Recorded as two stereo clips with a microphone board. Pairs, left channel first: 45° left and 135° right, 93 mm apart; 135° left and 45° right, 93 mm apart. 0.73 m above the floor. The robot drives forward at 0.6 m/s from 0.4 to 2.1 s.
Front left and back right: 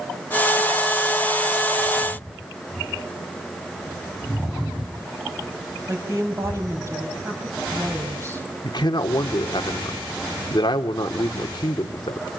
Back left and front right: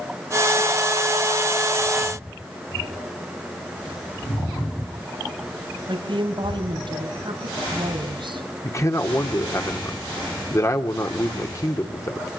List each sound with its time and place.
5.9 s a woman speaking: 80° right, 5.5 m
8.6 s a man speaking: 80° left, 1.6 m